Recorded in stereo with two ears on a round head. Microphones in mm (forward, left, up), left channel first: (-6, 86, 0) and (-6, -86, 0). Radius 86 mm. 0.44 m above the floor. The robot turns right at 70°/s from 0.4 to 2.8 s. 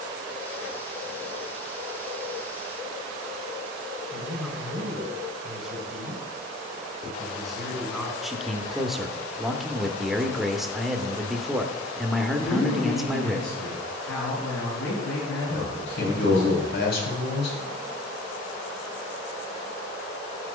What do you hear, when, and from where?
4.1 s a man speaking: 5° right (ahead or behind), 5 m
8.2 s a man speaking: centre (ahead or behind), 0.9 m
12.4 s a man speaking: 70° left (ahead or behind), 4.5 m
15.5 s a man speaking: 55° left (ahead or behind), 3 m